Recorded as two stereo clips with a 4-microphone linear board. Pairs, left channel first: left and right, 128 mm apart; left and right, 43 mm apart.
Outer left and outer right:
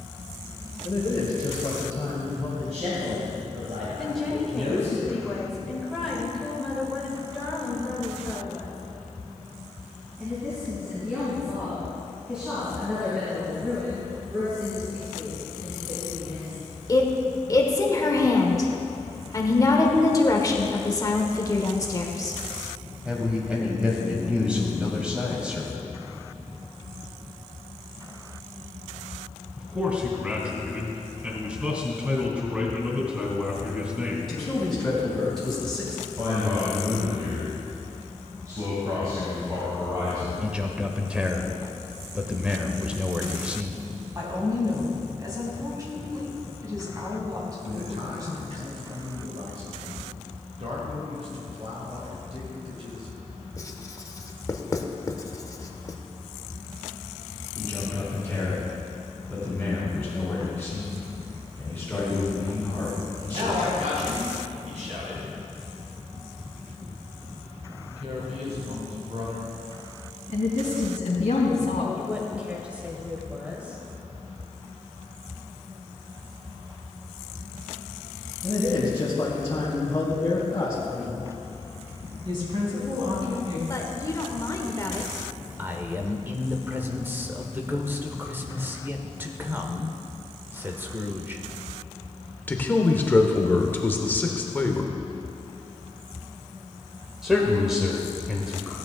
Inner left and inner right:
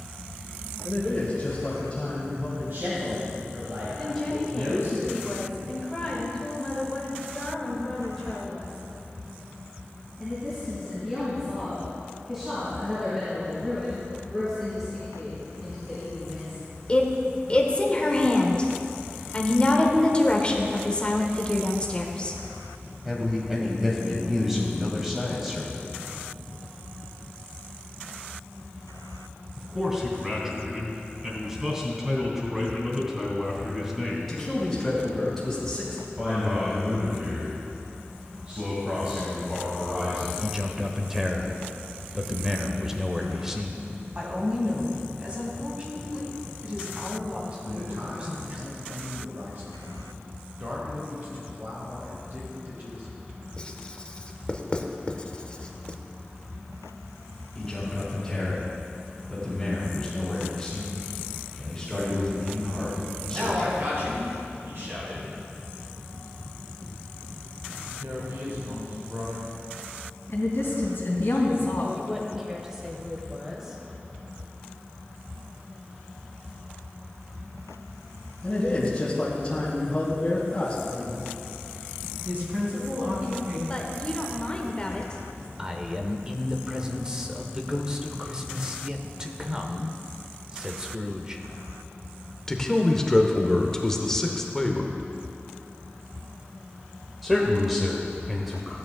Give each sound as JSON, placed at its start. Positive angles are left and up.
{"t": 0.8, "sound": "a man speaking", "side_deg": 40, "distance_m": 1.4}
{"t": 2.6, "sound": "a man speaking", "side_deg": -60, "distance_m": 2.0}
{"t": 4.0, "sound": "a woman speaking", "side_deg": 0, "distance_m": 1.4}
{"t": 10.2, "sound": "a woman speaking", "side_deg": -10, "distance_m": 4.0}
{"t": 16.9, "sound": "a woman speaking", "side_deg": 25, "distance_m": 1.2}
{"t": 23.1, "sound": "a man speaking", "side_deg": -10, "distance_m": 2.5}
{"t": 29.6, "sound": "a man speaking", "side_deg": -10, "distance_m": 3.0}
{"t": 34.3, "sound": "a man speaking", "side_deg": 5, "distance_m": 3.0}
{"t": 36.2, "sound": "a man speaking", "side_deg": -30, "distance_m": 2.5}
{"t": 40.4, "sound": "a man speaking", "side_deg": -10, "distance_m": 1.0}
{"t": 44.1, "sound": "a woman speaking", "side_deg": -30, "distance_m": 2.5}
{"t": 47.6, "sound": "a man speaking", "side_deg": -50, "distance_m": 2.0}
{"t": 53.6, "sound": "writing", "side_deg": 25, "distance_m": 0.7}
{"t": 57.5, "sound": "a man speaking", "side_deg": 5, "distance_m": 4.0}
{"t": 63.3, "sound": "a man speaking", "side_deg": -60, "distance_m": 3.5}
{"t": 67.8, "sound": "a man speaking", "side_deg": -55, "distance_m": 2.5}
{"t": 70.3, "sound": "a woman speaking", "side_deg": 70, "distance_m": 3.0}
{"t": 71.9, "sound": "a woman speaking", "side_deg": -10, "distance_m": 1.8}
{"t": 78.4, "sound": "a man speaking", "side_deg": 25, "distance_m": 2.5}
{"t": 82.2, "sound": "a woman speaking", "side_deg": -40, "distance_m": 4.0}
{"t": 83.7, "sound": "a woman speaking", "side_deg": 25, "distance_m": 1.0}
{"t": 85.6, "sound": "a man speaking", "side_deg": -15, "distance_m": 0.9}
{"t": 92.5, "sound": "a man speaking", "side_deg": 15, "distance_m": 0.8}
{"t": 97.2, "sound": "a man speaking", "side_deg": -5, "distance_m": 1.1}